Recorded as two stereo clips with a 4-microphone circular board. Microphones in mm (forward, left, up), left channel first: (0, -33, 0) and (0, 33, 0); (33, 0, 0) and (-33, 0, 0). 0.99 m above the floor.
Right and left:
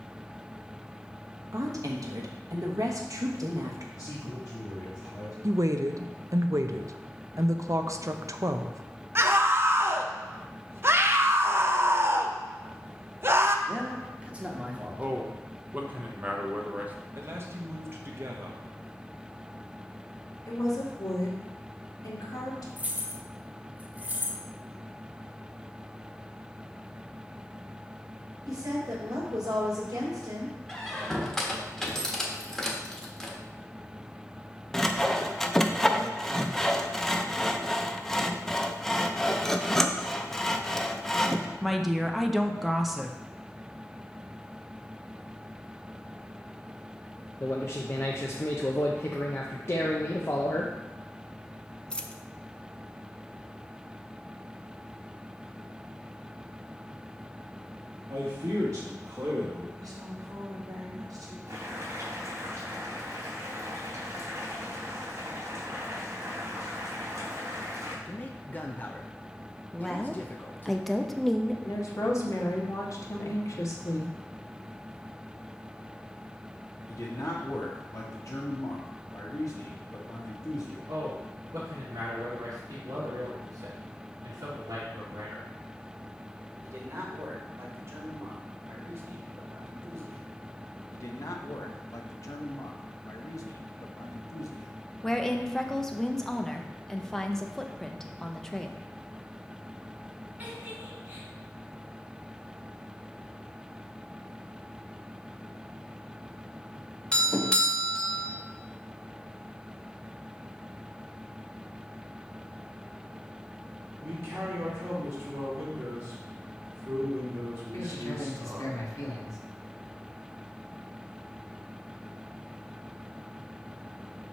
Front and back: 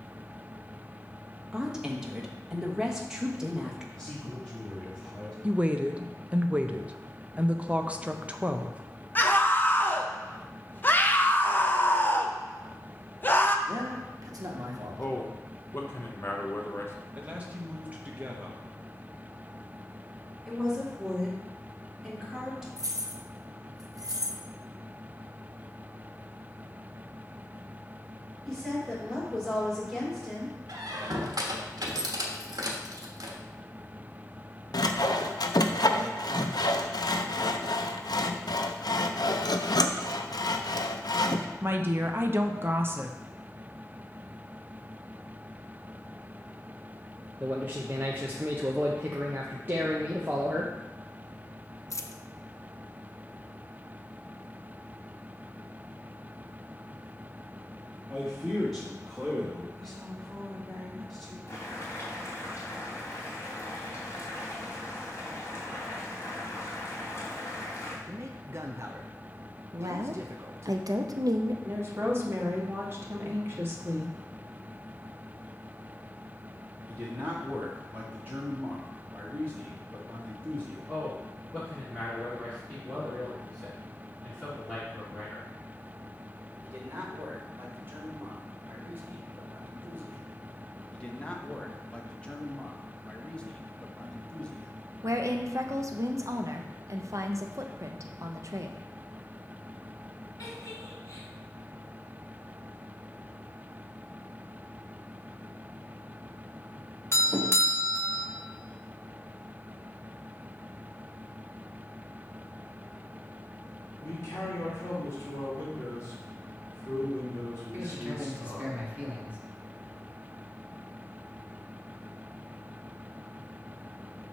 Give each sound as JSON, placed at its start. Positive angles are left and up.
{"t": 1.5, "sound": "a woman speaking", "azimuth_deg": 100, "distance_m": 1.2}
{"t": 4.0, "sound": "a man speaking", "azimuth_deg": -75, "distance_m": 1.8}
{"t": 5.4, "sound": "a woman speaking", "azimuth_deg": 110, "distance_m": 0.5}
{"t": 9.2, "sound": "a scream", "azimuth_deg": 50, "distance_m": 0.7}
{"t": 13.7, "sound": "a man speaking", "azimuth_deg": 160, "distance_m": 1.1}
{"t": 15.0, "sound": "a man speaking", "azimuth_deg": 35, "distance_m": 1.0}
{"t": 17.1, "sound": "a man speaking", "azimuth_deg": 120, "distance_m": 1.1}
{"t": 20.5, "sound": "a woman speaking", "azimuth_deg": -95, "distance_m": 2.0}
{"t": 22.8, "sound": "keys jangling", "azimuth_deg": 155, "distance_m": 0.7}
{"t": 28.4, "sound": "a woman speaking", "azimuth_deg": 80, "distance_m": 3.0}
{"t": 30.7, "sound": "a squeak", "azimuth_deg": -175, "distance_m": 1.1}
{"t": 34.7, "sound": "sawing", "azimuth_deg": -10, "distance_m": 0.5}
{"t": 41.6, "sound": "a woman speaking", "azimuth_deg": 175, "distance_m": 0.7}
{"t": 47.4, "sound": "a man speaking", "azimuth_deg": -125, "distance_m": 0.7}
{"t": 51.9, "sound": "a dropped coin", "azimuth_deg": -20, "distance_m": 0.5}
{"t": 58.1, "sound": "a man speaking", "azimuth_deg": 90, "distance_m": 1.8}
{"t": 59.8, "sound": "a woman speaking", "azimuth_deg": 80, "distance_m": 3.0}
{"t": 61.5, "sound": "boiling", "azimuth_deg": 50, "distance_m": 3.5}
{"t": 68.0, "sound": "a man speaking", "azimuth_deg": -145, "distance_m": 0.5}
{"t": 69.7, "sound": "a woman speaking", "azimuth_deg": 180, "distance_m": 0.6}
{"t": 71.6, "sound": "a woman speaking", "azimuth_deg": -125, "distance_m": 1.2}
{"t": 76.9, "sound": "a man speaking", "azimuth_deg": -125, "distance_m": 2.5}
{"t": 80.9, "sound": "a man speaking", "azimuth_deg": 70, "distance_m": 3.0}
{"t": 86.6, "sound": "a man speaking", "azimuth_deg": 125, "distance_m": 1.6}
{"t": 90.9, "sound": "a man speaking", "azimuth_deg": -70, "distance_m": 0.9}
{"t": 95.0, "sound": "a woman speaking", "azimuth_deg": -175, "distance_m": 0.7}
{"t": 100.4, "sound": "a giggle", "azimuth_deg": 30, "distance_m": 2.5}
{"t": 107.1, "sound": "a doorbell", "azimuth_deg": -20, "distance_m": 0.9}
{"t": 114.0, "sound": "a man speaking", "azimuth_deg": 50, "distance_m": 2.5}
{"t": 117.7, "sound": "a man speaking", "azimuth_deg": -115, "distance_m": 1.6}